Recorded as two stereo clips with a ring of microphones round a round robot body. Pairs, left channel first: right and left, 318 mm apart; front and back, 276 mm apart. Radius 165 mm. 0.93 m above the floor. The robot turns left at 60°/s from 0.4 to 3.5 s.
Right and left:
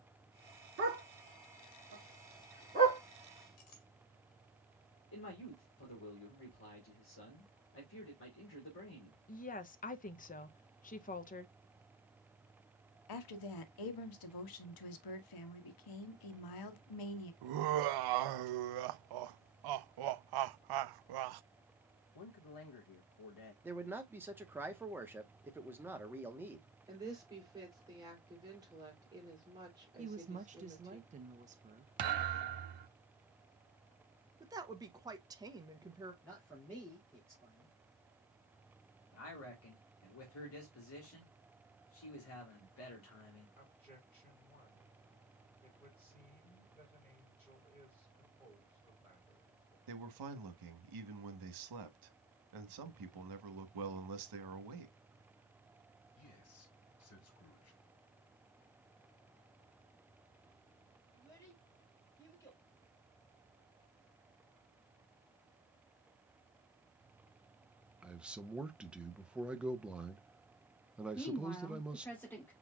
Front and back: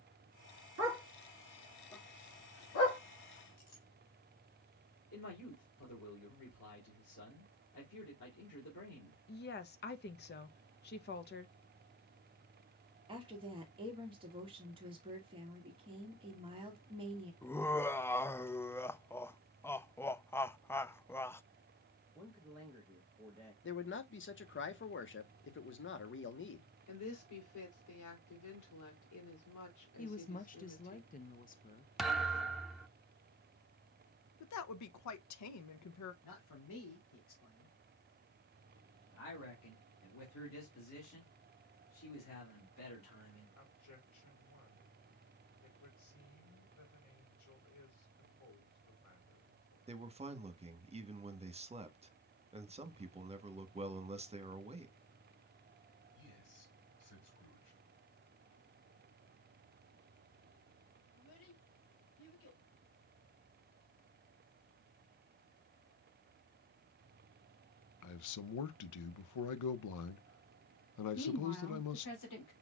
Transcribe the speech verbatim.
In my youth, Mother William replied to his son, I feared it might injure the brain. Yes, I think so, she faltered. After that, Abram's devotion to his bird family became a mild mania. One could linger here for days. There would not be such a cry for worship if it was not a real need. And this befits the active intellect inasmuch as he was much disliked in Louisburg. But that would be quite tame in comparison. Not for me, he explained. I reckon, and with her disposition, she was having better timing. Objection one. It would seem that an angel is composed of matter. They were fine-looking even when they slept, and some people never look well unless they are awake. Yes, said Scrooge. Ready? Here we go. I have some work to do before I go blind, and I suppose that I must... The president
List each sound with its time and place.
0.8 s a dog barking: 145° left, 4 m; by 3.0 s 10° left, 4 m
3.6 s a clink: 55° right, 2 m
5.1 s a man speaking: 35° right, 3 m
9.3 s a woman speaking: 35° right, 0.7 m
13.1 s a woman speaking: 105° right, 1.2 m
17.4 s laughter: 80° left, 0.6 m
22.1 s a man speaking: 85° right, 1.0 m
23.6 s a man speaking: 10° left, 1.0 m
26.9 s a woman speaking: 10° left, 3.5 m
30.0 s a woman speaking: 40° left, 0.6 m
32.0 s a thud: 90° left, 0.8 m
34.4 s a woman speaking: 10° left, 0.8 m
36.2 s a man speaking: 5° right, 3 m
39.1 s a man speaking: 45° right, 2 m
43.5 s a man speaking: 5° right, 4.5 m
49.9 s a man speaking: 110° left, 1.2 m
56.1 s a man speaking: 45° right, 3 m
61.1 s a child speaking: 10° right, 3 m
68.0 s a man speaking: 5° left, 0.6 m
71.2 s a woman speaking: 5° right, 3 m